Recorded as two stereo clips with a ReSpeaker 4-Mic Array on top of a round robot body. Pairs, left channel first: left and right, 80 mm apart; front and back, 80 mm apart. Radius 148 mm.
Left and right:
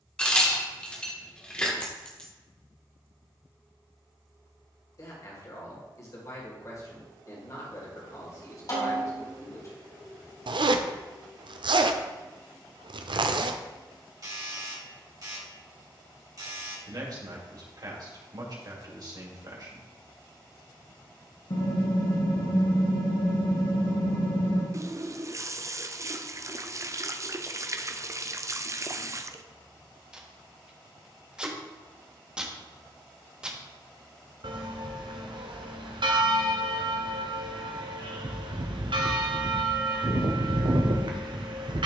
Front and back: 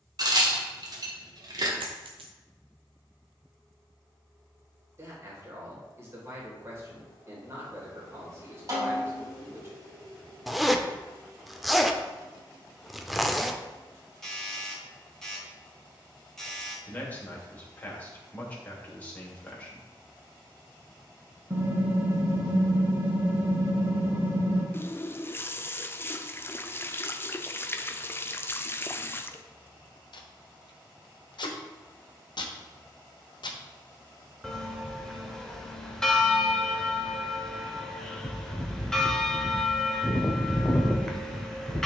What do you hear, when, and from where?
0.2 s a crack: 165° left, 1.7 m
1.8 s a dropped coin: 170° left, 0.8 m
5.0 s a man speaking: 130° left, 2.5 m
8.7 s a snare drum: 130° left, 3 m
10.5 s a zipper: 90° right, 0.6 m
14.2 s a doorbell: 80° right, 2.5 m
16.9 s a man speaking: 65° right, 2.5 m
21.5 s typing on a keyboard: 120° left, 2.5 m
24.7 s a running tap: 55° right, 0.6 m
30.1 s tape being pulled: 15° right, 1.2 m
34.4 s a bell: 85° right, 1.0 m